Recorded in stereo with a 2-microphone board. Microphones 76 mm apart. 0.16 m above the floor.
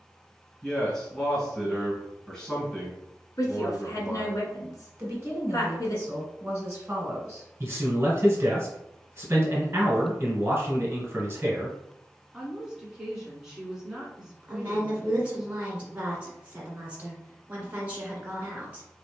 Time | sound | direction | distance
0.6 | a man speaking | 5° left (ahead or behind) | 1.9 m
3.4 | a woman speaking | 50° left (ahead or behind) | 1.6 m
5.0 | a woman speaking | 25° right (ahead or behind) | 1.5 m
7.6 | a man speaking | 30° right (ahead or behind) | 2 m
12.3 | a woman speaking | 10° right (ahead or behind) | 1.9 m
14.5 | a woman speaking | 20° right (ahead or behind) | 1.8 m